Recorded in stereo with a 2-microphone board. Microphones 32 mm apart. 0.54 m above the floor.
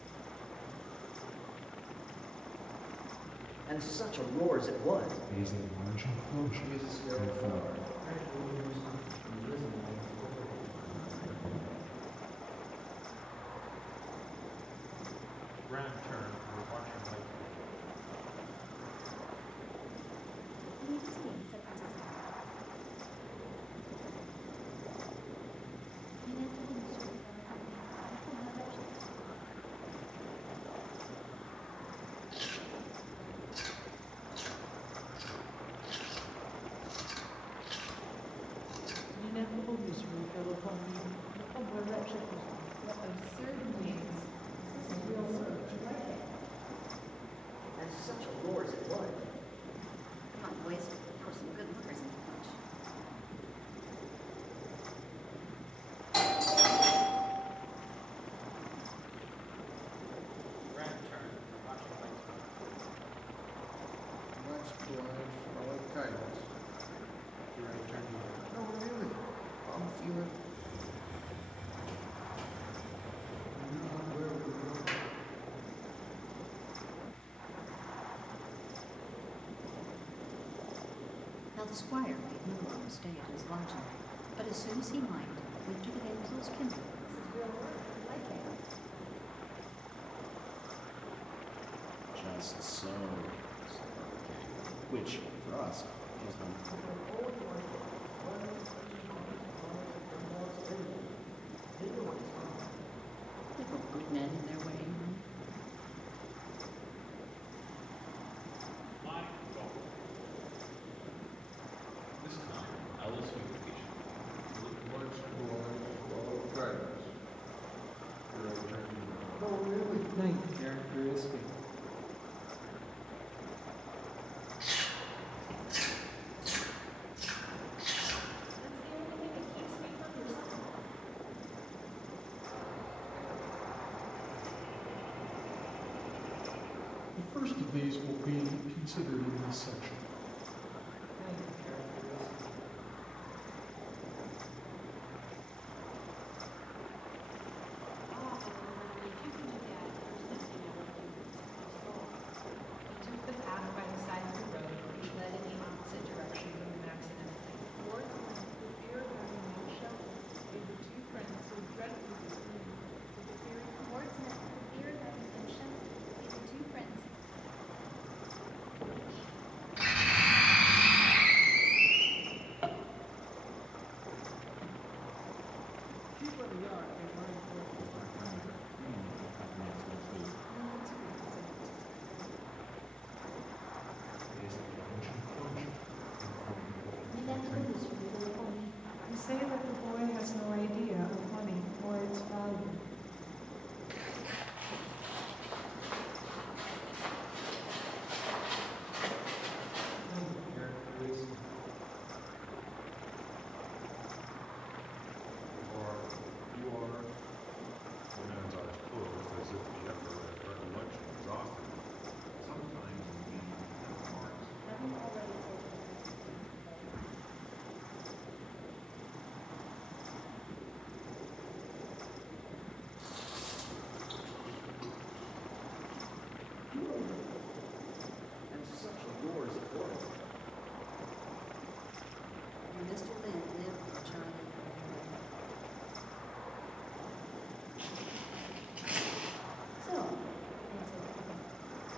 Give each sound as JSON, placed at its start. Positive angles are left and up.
{"t": 3.7, "sound": "a man speaking", "side_deg": 30, "distance_m": 0.7}
{"t": 5.3, "sound": "a man speaking", "side_deg": 35, "distance_m": 0.9}
{"t": 6.6, "sound": "a man speaking", "side_deg": -30, "distance_m": 1.9}
{"t": 8.0, "sound": "a man speaking", "side_deg": -60, "distance_m": 2.0}
{"t": 10.6, "sound": "knocking", "side_deg": -25, "distance_m": 2.5}
{"t": 15.7, "sound": "a man speaking", "side_deg": 35, "distance_m": 0.9}
{"t": 20.8, "sound": "a woman speaking", "side_deg": 20, "distance_m": 0.6}
{"t": 26.2, "sound": "a woman speaking", "side_deg": 35, "distance_m": 1.0}
{"t": 32.3, "sound": "chewing", "side_deg": 0, "distance_m": 0.7}
{"t": 39.1, "sound": "a woman speaking", "side_deg": 40, "distance_m": 0.8}
{"t": 42.8, "sound": "a woman speaking", "side_deg": -35, "distance_m": 2.5}
{"t": 44.7, "sound": "a woman speaking", "side_deg": -50, "distance_m": 2.0}
{"t": 47.8, "sound": "a man speaking", "side_deg": -50, "distance_m": 2.5}
{"t": 50.3, "sound": "a woman speaking", "side_deg": -20, "distance_m": 0.8}
{"t": 56.1, "sound": "a doorbell", "side_deg": 5, "distance_m": 1.7}
{"t": 60.7, "sound": "a man speaking", "side_deg": -10, "distance_m": 1.4}
{"t": 64.4, "sound": "a man speaking", "side_deg": -10, "distance_m": 0.7}
{"t": 70.5, "sound": "a hiss", "side_deg": -60, "distance_m": 2.0}
{"t": 73.5, "sound": "a man speaking", "side_deg": -40, "distance_m": 2.0}
{"t": 74.9, "sound": "a clap", "side_deg": -5, "distance_m": 1.3}
{"t": 81.6, "sound": "a woman speaking", "side_deg": 5, "distance_m": 0.6}
{"t": 87.0, "sound": "a woman speaking", "side_deg": -45, "distance_m": 1.9}
{"t": 92.2, "sound": "a man speaking", "side_deg": -10, "distance_m": 0.7}
{"t": 96.7, "sound": "a man speaking", "side_deg": -25, "distance_m": 2.0}
{"t": 103.6, "sound": "a woman speaking", "side_deg": 0, "distance_m": 0.7}
{"t": 109.0, "sound": "a man speaking", "side_deg": -60, "distance_m": 2.5}
{"t": 112.2, "sound": "a man speaking", "side_deg": -60, "distance_m": 2.5}
{"t": 114.8, "sound": "a man speaking", "side_deg": -45, "distance_m": 3.0}
{"t": 120.1, "sound": "a man speaking", "side_deg": -20, "distance_m": 0.7}
{"t": 124.6, "sound": "chewing", "side_deg": -30, "distance_m": 2.5}
{"t": 128.6, "sound": "a woman speaking", "side_deg": -70, "distance_m": 3.0}
{"t": 132.4, "sound": "a bird", "side_deg": -70, "distance_m": 2.5}
{"t": 137.2, "sound": "a man speaking", "side_deg": -15, "distance_m": 1.9}
{"t": 141.1, "sound": "a man speaking", "side_deg": -50, "distance_m": 1.8}
{"t": 148.1, "sound": "a woman speaking", "side_deg": 30, "distance_m": 1.7}
{"t": 152.9, "sound": "a woman speaking", "side_deg": -45, "distance_m": 2.0}
{"t": 157.7, "sound": "a woman speaking", "side_deg": -45, "distance_m": 0.9}
{"t": 163.8, "sound": "a woman speaking", "side_deg": -35, "distance_m": 1.1}
{"t": 167.1, "sound": "writing", "side_deg": -65, "distance_m": 2.5}
{"t": 172.2, "sound": "a drawer", "side_deg": -65, "distance_m": 1.0}
{"t": 176.1, "sound": "a man speaking", "side_deg": -20, "distance_m": 0.7}
{"t": 177.8, "sound": "a man speaking", "side_deg": -25, "distance_m": 0.7}
{"t": 180.5, "sound": "a woman speaking", "side_deg": -15, "distance_m": 1.4}
{"t": 184.3, "sound": "a man speaking", "side_deg": 15, "distance_m": 1.1}
{"t": 187.1, "sound": "a woman speaking", "side_deg": 20, "distance_m": 1.3}
{"t": 189.1, "sound": "a woman speaking", "side_deg": 30, "distance_m": 1.3}
{"t": 193.9, "sound": "footsteps", "side_deg": -35, "distance_m": 0.6}
{"t": 200.0, "sound": "a man speaking", "side_deg": -70, "distance_m": 2.5}
{"t": 205.6, "sound": "a man speaking", "side_deg": -25, "distance_m": 0.9}
{"t": 212.4, "sound": "a man speaking", "side_deg": -60, "distance_m": 1.6}
{"t": 214.7, "sound": "a woman speaking", "side_deg": 35, "distance_m": 1.4}
{"t": 216.9, "sound": "a whoosh", "side_deg": 0, "distance_m": 0.7}
{"t": 223.0, "sound": "chewing", "side_deg": -25, "distance_m": 2.5}
{"t": 228.5, "sound": "a man speaking", "side_deg": -10, "distance_m": 0.9}
{"t": 232.7, "sound": "a woman speaking", "side_deg": 0, "distance_m": 0.9}
{"t": 237.8, "sound": "footsteps", "side_deg": -45, "distance_m": 0.9}
{"t": 239.8, "sound": "a woman speaking", "side_deg": -25, "distance_m": 2.5}